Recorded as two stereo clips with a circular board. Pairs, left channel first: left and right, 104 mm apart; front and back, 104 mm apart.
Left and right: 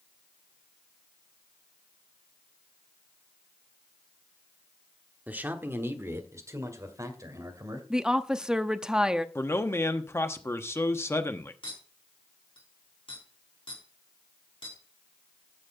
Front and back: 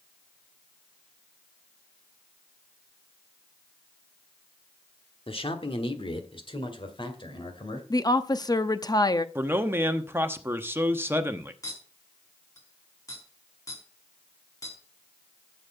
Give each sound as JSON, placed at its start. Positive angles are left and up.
{"t": 5.3, "sound": "a man speaking", "azimuth_deg": -15, "distance_m": 1.1}
{"t": 7.9, "sound": "a woman speaking", "azimuth_deg": -10, "distance_m": 0.6}
{"t": 9.3, "sound": "a man speaking", "azimuth_deg": 130, "distance_m": 1.0}
{"t": 11.6, "sound": "a clink", "azimuth_deg": 55, "distance_m": 4.0}